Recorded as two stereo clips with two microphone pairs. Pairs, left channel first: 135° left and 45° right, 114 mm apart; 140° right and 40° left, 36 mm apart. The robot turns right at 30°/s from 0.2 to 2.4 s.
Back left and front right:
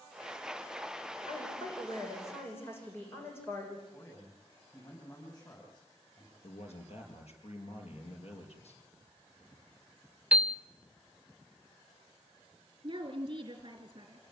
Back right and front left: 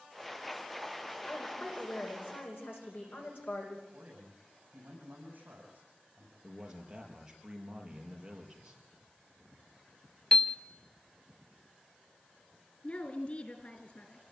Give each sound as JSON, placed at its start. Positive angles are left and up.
{"t": 1.3, "sound": "a woman speaking", "azimuth_deg": 170, "distance_m": 10.0}
{"t": 3.9, "sound": "a man speaking", "azimuth_deg": 80, "distance_m": 9.0}
{"t": 6.4, "sound": "a man speaking", "azimuth_deg": 115, "distance_m": 5.0}
{"t": 10.3, "sound": "a piano", "azimuth_deg": -115, "distance_m": 0.9}
{"t": 12.8, "sound": "a woman speaking", "azimuth_deg": -95, "distance_m": 3.0}